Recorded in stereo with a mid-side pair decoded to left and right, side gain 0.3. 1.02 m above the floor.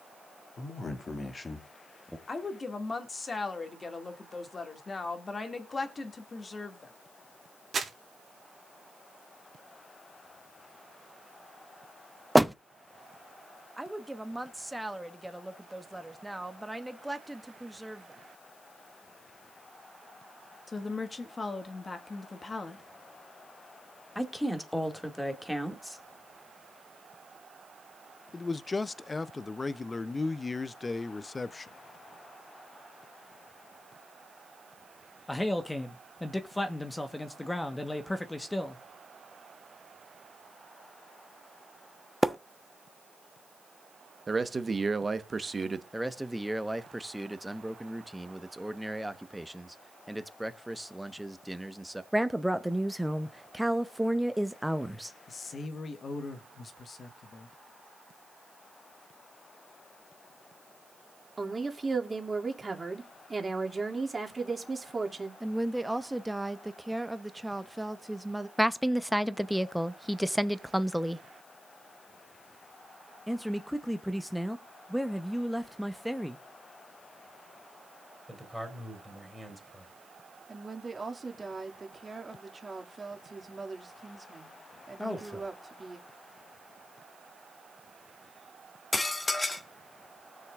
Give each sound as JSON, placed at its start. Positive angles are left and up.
{"t": 0.6, "sound": "a man speaking", "azimuth_deg": 70, "distance_m": 2.5}
{"t": 2.3, "sound": "a woman speaking", "azimuth_deg": 50, "distance_m": 2.0}
{"t": 7.7, "sound": "crumpling", "azimuth_deg": -55, "distance_m": 2.5}
{"t": 12.3, "sound": "a door slam", "azimuth_deg": 10, "distance_m": 0.6}
{"t": 13.8, "sound": "a woman speaking", "azimuth_deg": -5, "distance_m": 1.3}
{"t": 20.7, "sound": "a woman speaking", "azimuth_deg": 50, "distance_m": 1.6}
{"t": 24.1, "sound": "a woman speaking", "azimuth_deg": 15, "distance_m": 2.0}
{"t": 28.3, "sound": "a man speaking", "azimuth_deg": 45, "distance_m": 0.6}
{"t": 35.3, "sound": "a man speaking", "azimuth_deg": 25, "distance_m": 1.2}
{"t": 42.2, "sound": "a splash", "azimuth_deg": 0, "distance_m": 1.1}
{"t": 44.3, "sound": "a man speaking", "azimuth_deg": -35, "distance_m": 1.1}
{"t": 45.9, "sound": "a man speaking", "azimuth_deg": 0, "distance_m": 1.1}
{"t": 52.1, "sound": "a woman speaking", "azimuth_deg": 0, "distance_m": 0.8}
{"t": 55.3, "sound": "a man speaking", "azimuth_deg": 65, "distance_m": 1.1}
{"t": 61.4, "sound": "a woman speaking", "azimuth_deg": -30, "distance_m": 2.5}
{"t": 65.4, "sound": "a woman speaking", "azimuth_deg": -5, "distance_m": 1.2}
{"t": 68.6, "sound": "a woman speaking", "azimuth_deg": 10, "distance_m": 0.8}
{"t": 73.3, "sound": "a man speaking", "azimuth_deg": 10, "distance_m": 0.9}
{"t": 78.3, "sound": "a man speaking", "azimuth_deg": 0, "distance_m": 3.5}
{"t": 80.5, "sound": "a woman speaking", "azimuth_deg": -30, "distance_m": 2.5}
{"t": 85.0, "sound": "a man speaking", "azimuth_deg": 15, "distance_m": 1.9}
{"t": 88.9, "sound": "dishes clattering", "azimuth_deg": 40, "distance_m": 1.8}